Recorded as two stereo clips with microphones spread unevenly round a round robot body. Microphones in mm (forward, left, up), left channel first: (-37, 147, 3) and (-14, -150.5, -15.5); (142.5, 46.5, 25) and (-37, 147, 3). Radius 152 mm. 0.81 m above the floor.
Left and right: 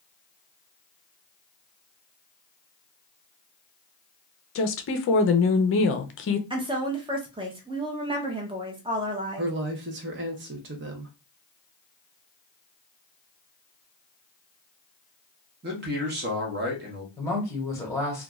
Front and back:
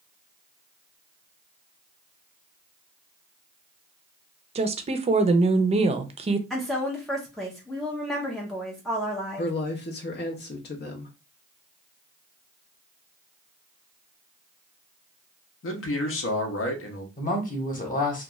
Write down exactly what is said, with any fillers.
Just before the noon meal, Keith And so, in the first place, we will remember him, boys, all our lives. Her life is her answer to them. Then Peter saw right and opened. The monkey was at last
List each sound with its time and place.
4.5 s a woman speaking: 120° left, 0.5 m
6.5 s a woman speaking: 130° right, 0.6 m
9.4 s a woman speaking: 55° right, 0.5 m
15.6 s a man speaking: 35° right, 0.7 m
17.2 s a woman speaking: 15° left, 1.1 m